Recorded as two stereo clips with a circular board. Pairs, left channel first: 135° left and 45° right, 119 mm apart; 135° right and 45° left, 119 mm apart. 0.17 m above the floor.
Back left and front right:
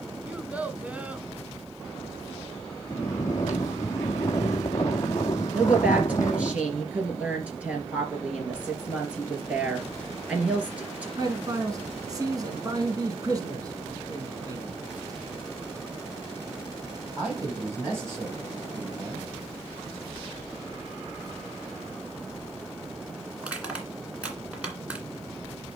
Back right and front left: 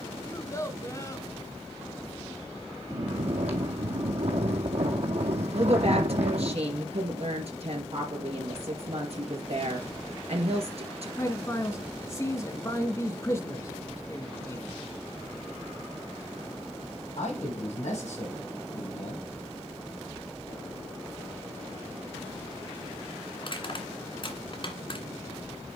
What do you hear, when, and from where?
0.2 s a child speaking: 110° right, 0.7 m
2.9 s snoring: 70° left, 1.2 m
5.5 s a woman speaking: 30° left, 3 m
11.2 s a man speaking: 80° right, 1.6 m
17.2 s a man speaking: 120° right, 5.5 m
23.4 s crushing: 120° right, 2.0 m